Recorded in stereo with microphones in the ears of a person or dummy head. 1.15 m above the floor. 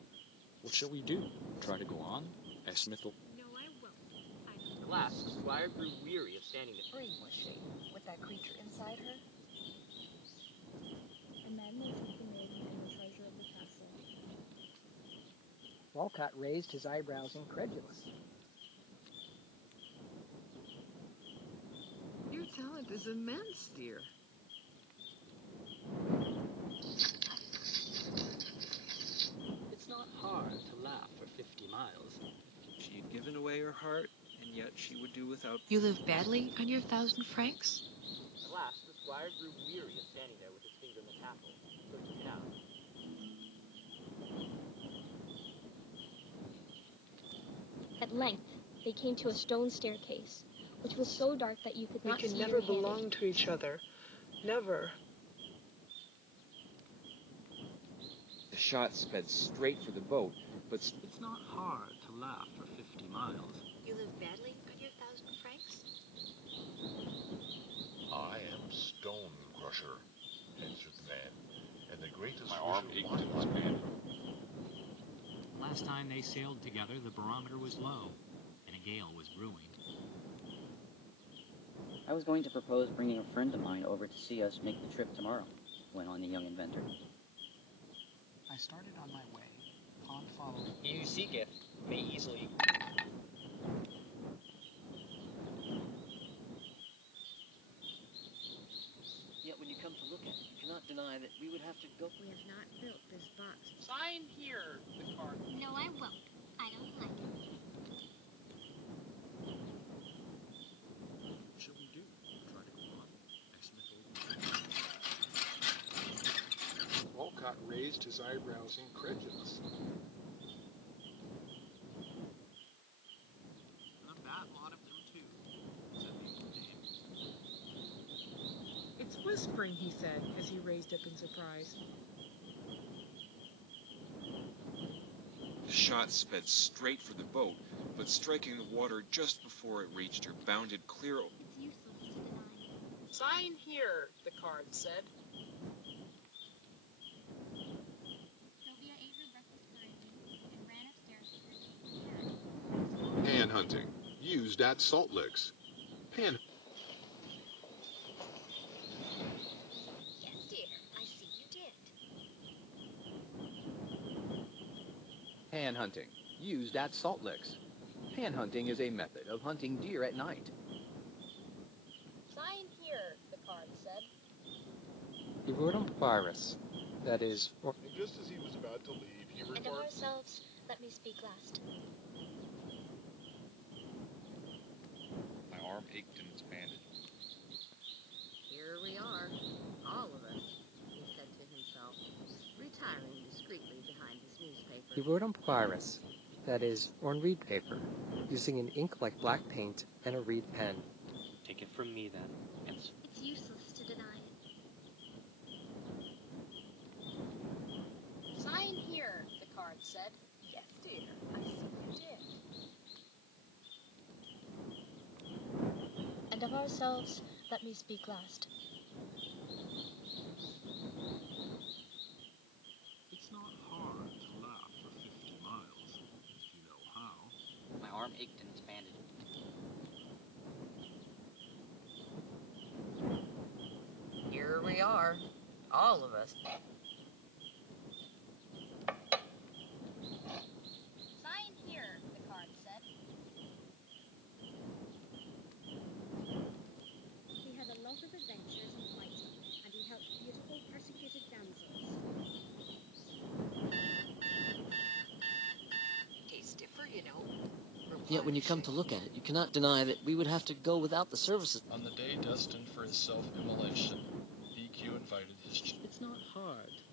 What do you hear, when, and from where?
0.6 s a man speaking: 25° left (ahead or behind)
3.2 s a woman speaking: 45° left (ahead or behind)
4.8 s a man speaking: 85° right
6.9 s a woman speaking: 15° left (ahead or behind)
11.4 s a woman speaking: 65° left (ahead or behind)
15.9 s a man speaking: 25° left (ahead or behind)
22.3 s a woman speaking: 10° left (ahead or behind)
26.8 s scissors: 30° right (ahead or behind)
29.7 s a man speaking: 50° right (ahead or behind)
32.8 s a man speaking: 65° left (ahead or behind)
35.7 s a woman speaking: 85° right
38.4 s a man speaking: 15° right (ahead or behind)
43.0 s a ringtone: 85° right
48.0 s a woman speaking: 25° left (ahead or behind)
52.0 s a woman speaking: 10° left (ahead or behind)
58.5 s a man speaking: 15° right (ahead or behind)
61.0 s a man speaking: 5° right (ahead or behind)
63.9 s a woman speaking: 60° right (ahead or behind)
68.1 s a man speaking: 20° right (ahead or behind)
72.5 s a man speaking: 25° right (ahead or behind)
75.5 s a man speaking: 80° left
82.1 s a man speaking: 35° left (ahead or behind)
88.5 s a man speaking: 15° left (ahead or behind)
90.8 s a man speaking: 35° left (ahead or behind)
92.6 s a clink: 10° left (ahead or behind)
99.4 s a man speaking: 35° right (ahead or behind)
102.2 s a woman speaking: 55° left (ahead or behind)
103.8 s a woman speaking: 5° right (ahead or behind)
105.5 s a woman speaking: 70° right (ahead or behind)
111.5 s a man speaking: 75° left (ahead or behind)
114.2 s a squeak: 35° left (ahead or behind)
117.1 s a man speaking: 20° right (ahead or behind)
124.0 s a man speaking: 80° left
129.0 s a woman speaking: 85° left
135.7 s a man speaking: 65° right (ahead or behind)
141.4 s a woman speaking: 75° left (ahead or behind)
143.1 s a woman speaking: 60° left (ahead or behind)
148.7 s a woman speaking: 50° right (ahead or behind)
153.2 s a man speaking: 75° left (ahead or behind)
156.5 s footsteps: 20° left (ahead or behind); by 160.0 s 15° left (ahead or behind)
160.1 s a woman speaking: 45° left (ahead or behind)
165.5 s a man speaking: 5° left (ahead or behind)
172.3 s a woman speaking: 20° right (ahead or behind)
175.5 s a man speaking: 25° left (ahead or behind)
177.8 s a man speaking: 5° right (ahead or behind)
179.6 s a woman speaking: 45° right (ahead or behind)
185.5 s a man speaking: 5° right (ahead or behind)
188.5 s a woman speaking: 15° right (ahead or behind)
195.0 s a man speaking: 10° right (ahead or behind)
201.4 s a man speaking: 30° right (ahead or behind)
203.0 s a woman speaking: 60° left (ahead or behind)
208.4 s a woman speaking: 20° left (ahead or behind)
210.4 s a woman speaking: 15° left (ahead or behind)
216.3 s a woman speaking: 25° left (ahead or behind)
223.1 s a man speaking: 75° right (ahead or behind)
227.8 s a man speaking: centre (ahead or behind)
234.3 s a woman speaking: 70° right (ahead or behind)
236.4 s cutlery clinking: 15° right (ahead or behind)
241.2 s a woman speaking: 5° left (ahead or behind)
247.4 s a woman speaking: 45° left (ahead or behind)
253.7 s an alarm clock: 35° right (ahead or behind)
256.3 s a woman speaking: 80° right
258.1 s a man speaking: 15° right (ahead or behind)
261.7 s a man speaking: 70° left (ahead or behind)
265.8 s a man speaking: 40° left (ahead or behind)